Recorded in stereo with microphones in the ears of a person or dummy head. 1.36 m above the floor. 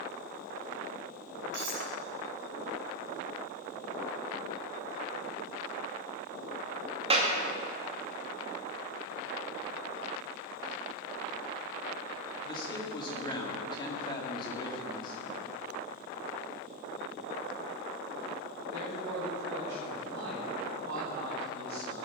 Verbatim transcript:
The skip was aground ten fathoms away from us. Therefore, the approach of flight ought not to be slow.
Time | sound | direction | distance
1.5 | cutlery clinking | 60° right (ahead or behind) | 4.5 m
7.1 | a clap | 30° right (ahead or behind) | 2.5 m
12.4 | a man speaking | 25° left (ahead or behind) | 2.5 m
18.7 | a man speaking | 60° right (ahead or behind) | 5 m